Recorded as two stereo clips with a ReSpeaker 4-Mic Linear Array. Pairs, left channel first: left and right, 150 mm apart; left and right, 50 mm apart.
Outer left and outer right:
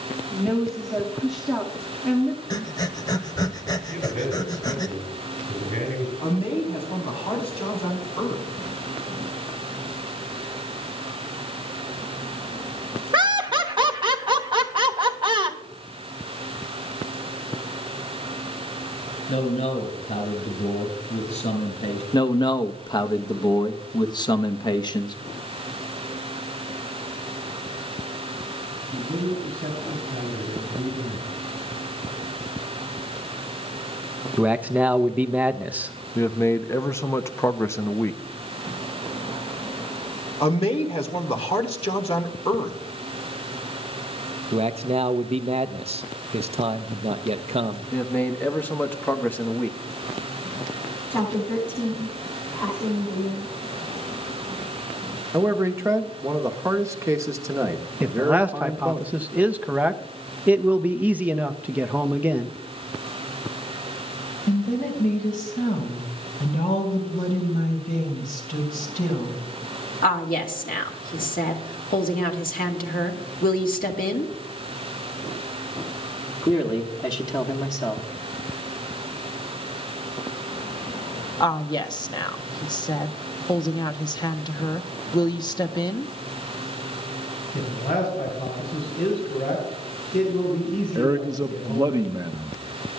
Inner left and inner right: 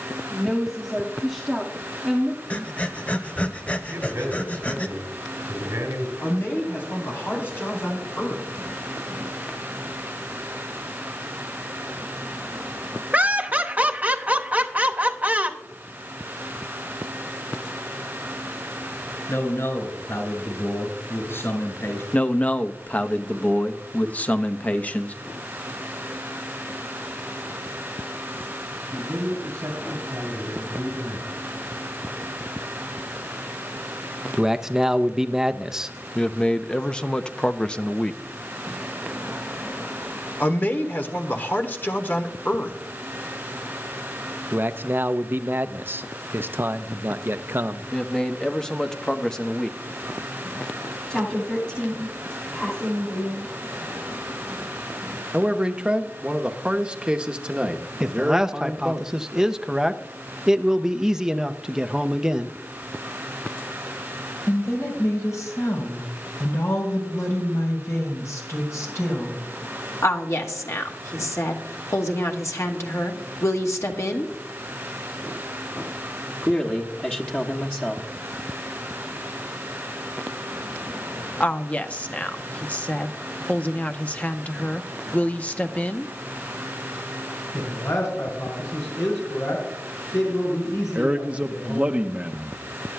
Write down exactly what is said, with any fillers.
Noses are pushed up and lifted. A maid has one of the hardest jobs on earth. No, no, pouted the boy with some impatience. No, no, pouted the boy with some impatience. To act now would be madness. We have made ever so much progress in a week. A maid has one of the hardest jobs on earth. To act now would be madness. His time had not yet come. We have made ever so much progress in a week. Chapter thirteen, Passing the Wind. However, he tried one of the hardest cases tonight. If the last hypothesis is correct, it will be easy enough to get home again. And then it made a sound, and all the blood in my veins stood still. Ah, yes, now, he said, holding out his hand to her. Will you step in? Clearly, I should tell him myself. Ah, yes, now, he said, holding out his hand to her. Will you step in? If the last hypothesis is correct, it will be easy. Eric is a bloody man.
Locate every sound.
0.3 s a woman speaking: centre (ahead or behind), 1.7 m
2.5 s breathing: 25° left (ahead or behind), 0.8 m
3.9 s a man speaking: 55° right (ahead or behind), 7.5 m
6.2 s a man speaking: 40° left (ahead or behind), 7.5 m
13.1 s laughter: 30° right (ahead or behind), 1.0 m
19.3 s a man speaking: 55° left (ahead or behind), 5 m
22.1 s a man speaking: 30° left (ahead or behind), 0.8 m
28.9 s a man speaking: 70° right (ahead or behind), 4 m
34.4 s a man speaking: 10° right (ahead or behind), 0.6 m
36.1 s a man speaking: 20° left (ahead or behind), 0.6 m
40.4 s a man speaking: 40° left (ahead or behind), 1.4 m
44.5 s a man speaking: 45° right (ahead or behind), 0.6 m
47.9 s a man speaking: 10° left (ahead or behind), 1.0 m
51.1 s a woman speaking: 15° left (ahead or behind), 9 m
55.3 s a man speaking: 20° right (ahead or behind), 0.9 m
58.0 s a man speaking: 10° right (ahead or behind), 0.7 m
64.5 s a woman speaking: 70° left (ahead or behind), 4.5 m
70.0 s a woman speaking: 70° left (ahead or behind), 1.8 m
76.4 s a man speaking: 25° left (ahead or behind), 1.2 m
81.4 s a woman speaking: 30° left (ahead or behind), 0.8 m
87.5 s a man speaking: 65° left (ahead or behind), 6.5 m
91.0 s a man speaking: 25° right (ahead or behind), 0.9 m